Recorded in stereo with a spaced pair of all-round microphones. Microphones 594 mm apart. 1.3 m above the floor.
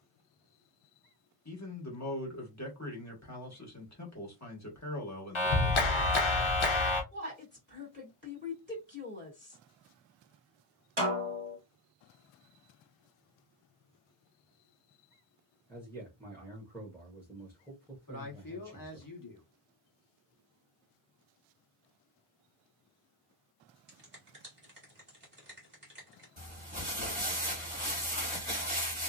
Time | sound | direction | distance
1.4 | a man speaking | 25° left (ahead or behind) | 1.3 m
5.3 | a clap | 55° left (ahead or behind) | 0.7 m
7.1 | a woman speaking | 15° left (ahead or behind) | 1.8 m
11.0 | a snare drum | 55° right (ahead or behind) | 1.7 m
15.7 | a man speaking | 5° left (ahead or behind) | 1.0 m
18.1 | a man speaking | 35° left (ahead or behind) | 1.0 m
23.9 | a finger snap | 60° right (ahead or behind) | 1.6 m
26.4 | crumpling | 15° right (ahead or behind) | 1.7 m